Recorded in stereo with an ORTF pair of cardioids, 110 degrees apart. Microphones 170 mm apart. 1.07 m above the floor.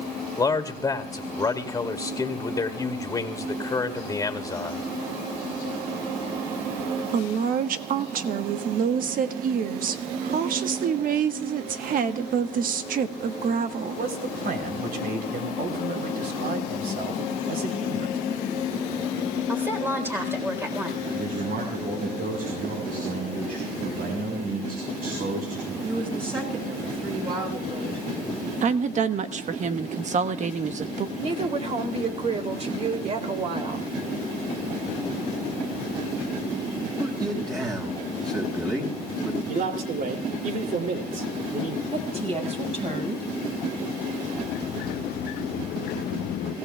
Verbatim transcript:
Large bats of ruddy color skimmed with their huge wings the current of the Amazon. A large otter with low-set ears cautiously raises its head above the strip of gravel. What was the plan which made him ultimately describe himself as a human? I'll set Longtaft at work at one. It is remarkable that those who know this language are by no means exposed to it. He was the second of the three wild boys. Time had done much for him in consolidating his authority. Neither would home be agreeable to you yet a while. Put it down, said Billy. He lapsed away, even for minutes. When he put T X returned,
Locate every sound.
0.4 s a man speaking: 20° left, 2.5 m
7.1 s a woman speaking: 60° right, 1.3 m
13.8 s a man speaking: 60° right, 3.5 m
19.5 s a woman speaking: 15° right, 4 m
21.1 s a man speaking: 60° right, 4.5 m
25.9 s a woman speaking: 30° right, 6.5 m
28.6 s a woman speaking: 45° right, 1.2 m
31.2 s a woman speaking: 40° right, 3 m
37.0 s a man speaking: 25° right, 5.5 m
39.5 s a man speaking: 55° right, 3 m
41.9 s a woman speaking: 40° right, 6 m
44.4 s a sliding door: 65° left, 0.7 m